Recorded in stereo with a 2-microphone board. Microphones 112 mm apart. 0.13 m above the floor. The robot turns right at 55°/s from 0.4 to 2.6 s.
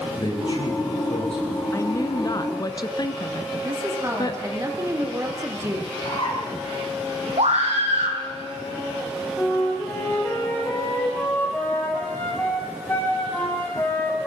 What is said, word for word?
I knew not what to think of it. Missus Holland had nothing in the world to do.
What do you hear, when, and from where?
0.2 s a man speaking: 45° left, 9.5 m; by 1.6 s 115° left, 9.5 m
1.7 s a woman speaking: 50° left, 1.4 m; by 4.4 s 95° left, 1.4 m
3.6 s a woman speaking: 25° right (ahead or behind), 3 m
6.0 s a bird: 50° left (ahead or behind), 8.5 m
7.4 s a scream: 75° right (ahead or behind), 4.5 m
9.4 s a flute: 15° left (ahead or behind), 6 m